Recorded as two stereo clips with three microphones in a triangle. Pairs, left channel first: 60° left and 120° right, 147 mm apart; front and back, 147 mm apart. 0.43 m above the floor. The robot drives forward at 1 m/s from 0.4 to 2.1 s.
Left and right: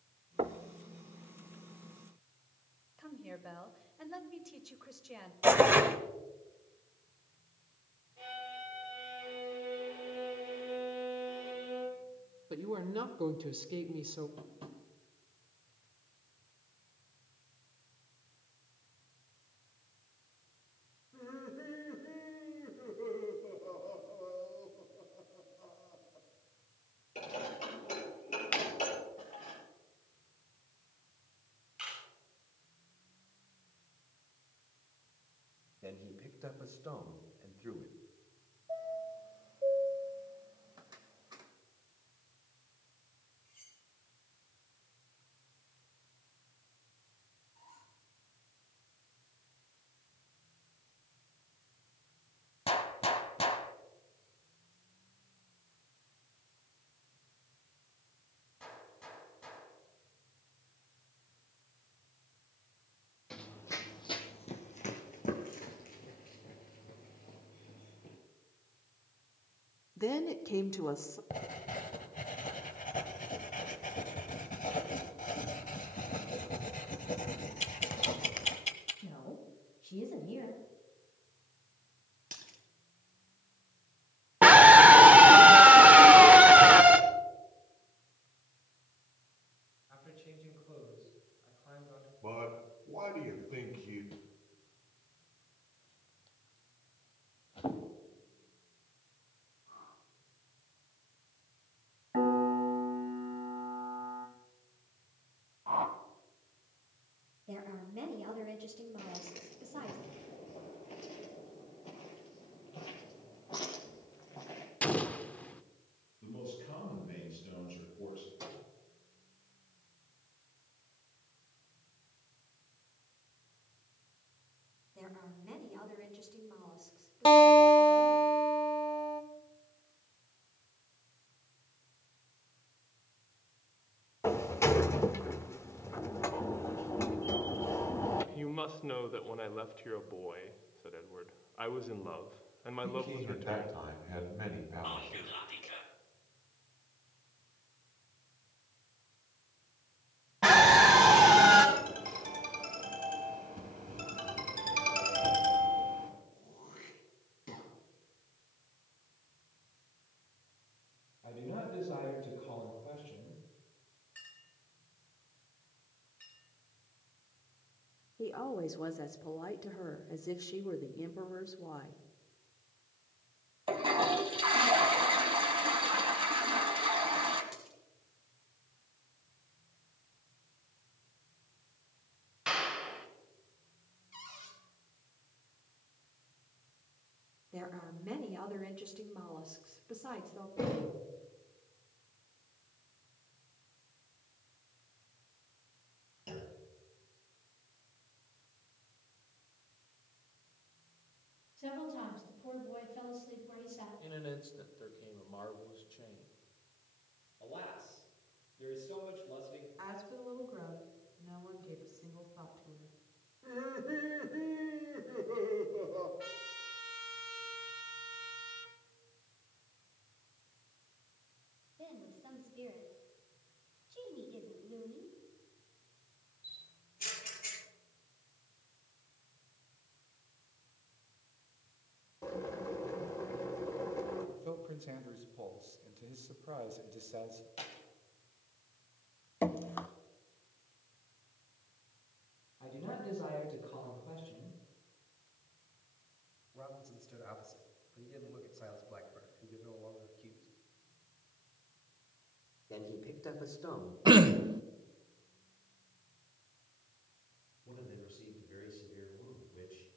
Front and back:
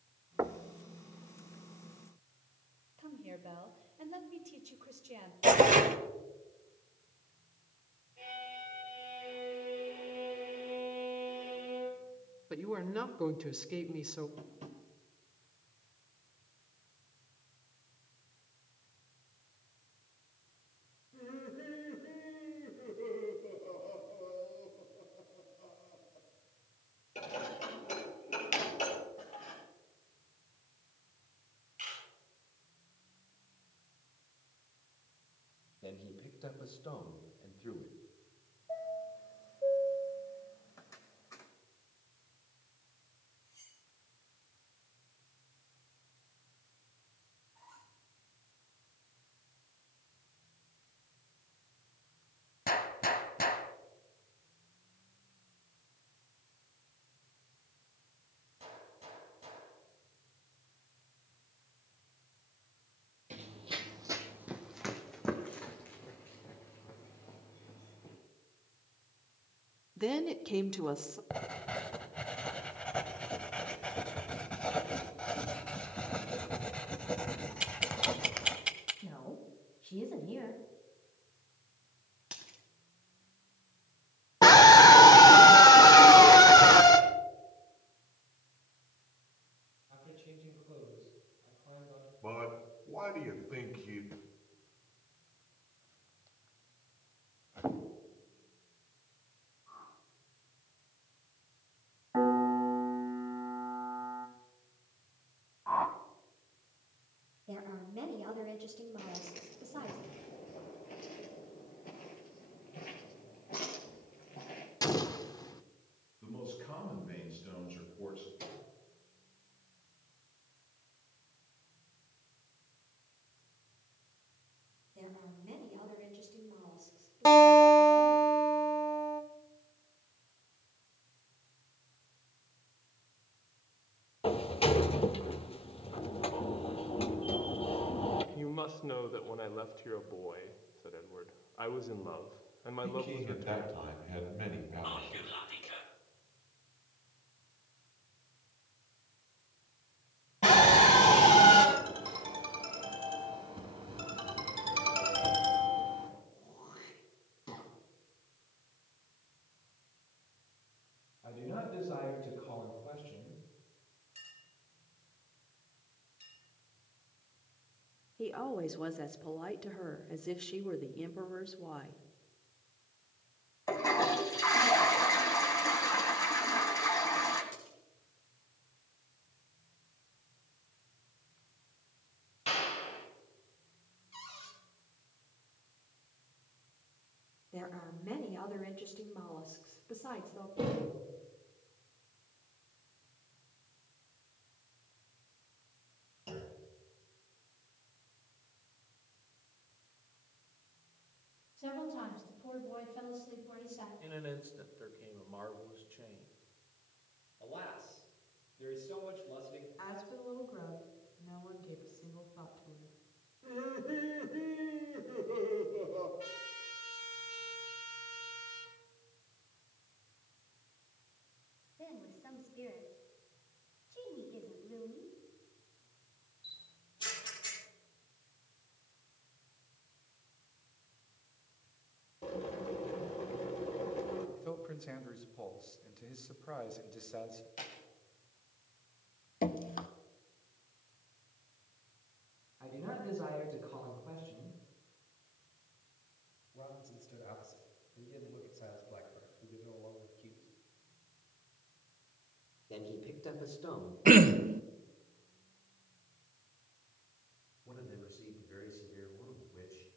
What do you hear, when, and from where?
0.4 s knocking: 125° right, 0.5 m; by 0.6 s 145° right, 0.7 m
3.0 s a woman speaking: 155° left, 1.4 m
5.4 s tearing paper: 165° left, 0.9 m
8.2 s a violin: 175° left, 8.5 m
12.5 s a woman speaking: 100° right, 1.0 m
14.4 s tapping: 160° right, 1.1 m
21.1 s laughter: 5° right, 3.5 m
27.1 s dishes clattering: 30° left, 6 m
28.5 s a finger snap: 20° right, 1.5 m
31.8 s a camera shutter: 155° left, 7.5 m
35.8 s a man speaking: 50° right, 1.6 m
38.7 s a chime: 65° right, 1.6 m
43.5 s cutlery clinking: 65° left, 8 m
47.5 s a squeak: 90° left, 6.5 m
52.7 s a gunshot: 10° left, 0.7 m
58.6 s a gunshot: 145° left, 3.5 m
63.3 s running footsteps: 145° left, 1.0 m; by 68.2 s 65° left, 3.5 m
70.0 s a woman speaking: 100° left, 0.8 m
71.3 s writing: 80° left, 1.0 m
77.6 s ticking: 95° left, 0.8 m
79.0 s a woman speaking: 80° left, 2.5 m
82.3 s a dropped coin: 100° right, 2.5 m
84.4 s a scream: 45° right, 1.0 m
89.9 s a man speaking: 145° left, 6.5 m
92.2 s a man speaking: 90° right, 2.5 m
94.1 s a whoosh: 105° left, 1.0 m
99.7 s a whoosh: 75° left, 6 m
102.1 s a piano: 125° right, 2.5 m
105.7 s a whoosh: 80° right, 0.8 m
107.5 s a woman speaking: 150° right, 2 m
109.0 s footsteps: 35° left, 5.5 m; by 114.7 s 10° right, 4 m
114.8 s an explosion: 10° right, 0.6 m
116.2 s a man speaking: 80° left, 8.5 m
118.4 s a microwave: 175° left, 3 m
125.0 s a woman speaking: 155° left, 4.5 m
127.2 s a guitar: 50° left, 1.1 m
134.2 s a sliding door: 5° right, 0.6 m
138.3 s a woman speaking: 15° right, 0.9 m
142.8 s a man speaking: straight behind, 3.5 m
144.8 s whispering: 35° left, 1.6 m
150.4 s a scream: 35° right, 6.5 m
151.8 s a ringtone: 135° right, 3.5 m
156.3 s throat clearing: 55° left, 2.5 m
161.2 s a man speaking: 45° left, 7.5 m
164.2 s a clink: 140° left, 4.5 m
168.2 s a woman speaking: 80° left, 0.9 m
173.7 s a toilet flushing: 65° right, 1.5 m
177.5 s a dropped coin: 35° right, 3.5 m
182.5 s a clap: 35° right, 1.6 m
184.1 s a cupboard door: 40° left, 2.5 m
187.5 s a woman speaking: 50° right, 1.3 m
190.6 s a thud: 125° left, 7 m
196.3 s a clunk: 135° right, 3 m
201.6 s a woman speaking: 45° left, 7 m
204.0 s a man speaking: 105° left, 1.5 m
207.4 s a man speaking: 30° left, 6 m
209.8 s a woman speaking: 60° right, 5 m
213.4 s laughter: 170° right, 2 m
216.2 s a trumpet: 35° right, 5 m
221.8 s a woman speaking: 70° right, 3 m
226.4 s a camera shutter: 55° left, 6 m
232.2 s boiling: straight ahead, 1.8 m
234.4 s a man speaking: 85° right, 1.5 m
237.6 s keys jangling: 20° left, 1.5 m
239.4 s dripping: 15° right, 0.6 m
242.6 s a man speaking: 105° left, 8 m
246.5 s a man speaking: 25° right, 4.5 m
252.7 s a man speaking: straight ahead, 2 m
254.1 s throat clearing: 175° right, 0.5 m
257.6 s a man speaking: 70° left, 6 m